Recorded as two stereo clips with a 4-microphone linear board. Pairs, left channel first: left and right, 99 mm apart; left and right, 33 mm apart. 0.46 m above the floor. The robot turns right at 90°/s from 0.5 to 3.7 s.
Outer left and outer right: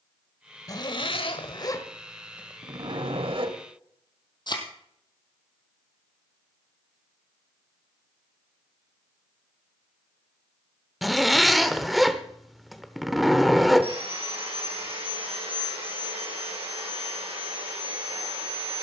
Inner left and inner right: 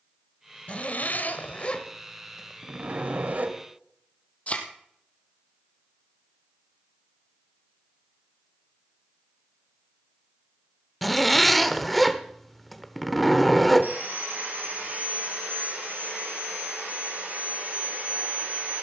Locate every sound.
0.7 s a zipper: 45° left, 1.3 m; by 3.6 s 55° right, 1.3 m
4.5 s a thud: 45° left (ahead or behind), 2.0 m
11.0 s a zipper: centre (ahead or behind), 1.0 m
13.8 s sawing: 75° right (ahead or behind), 6.5 m